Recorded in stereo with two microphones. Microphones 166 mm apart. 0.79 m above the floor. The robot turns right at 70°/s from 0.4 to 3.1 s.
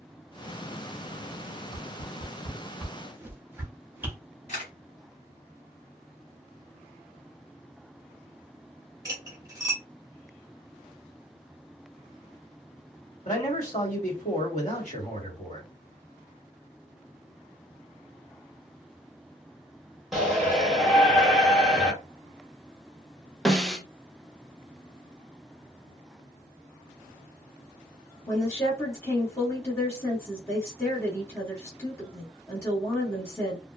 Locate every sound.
1.7 s a whoosh: 70° left (ahead or behind), 0.7 m; by 4.2 s 15° right (ahead or behind), 0.7 m
4.5 s a camera shutter: 45° left (ahead or behind), 1.6 m
9.1 s cutlery clinking: 20° right (ahead or behind), 0.9 m
13.2 s a man speaking: 50° left (ahead or behind), 1.5 m
20.1 s a shout: centre (ahead or behind), 1.1 m
23.4 s a snare drum: 5° left (ahead or behind), 0.6 m
28.3 s a woman speaking: 15° left (ahead or behind), 1.2 m